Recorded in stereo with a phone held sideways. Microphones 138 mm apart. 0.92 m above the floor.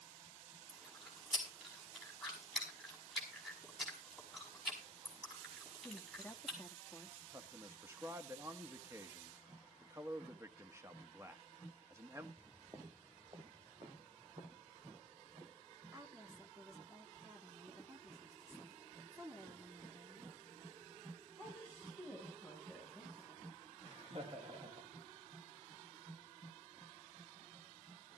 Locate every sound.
0.7 s chewing: centre (ahead or behind), 5.5 m
5.8 s a woman speaking: 10° left (ahead or behind), 1.3 m
7.3 s a man speaking: 20° right (ahead or behind), 1.2 m
12.4 s footsteps: centre (ahead or behind), 1.3 m; by 15.5 s 65° right (ahead or behind), 4.5 m
15.9 s a woman speaking: 25° right (ahead or behind), 2.5 m
21.4 s a woman speaking: 15° right (ahead or behind), 6 m
23.9 s laughter: 45° right (ahead or behind), 1.8 m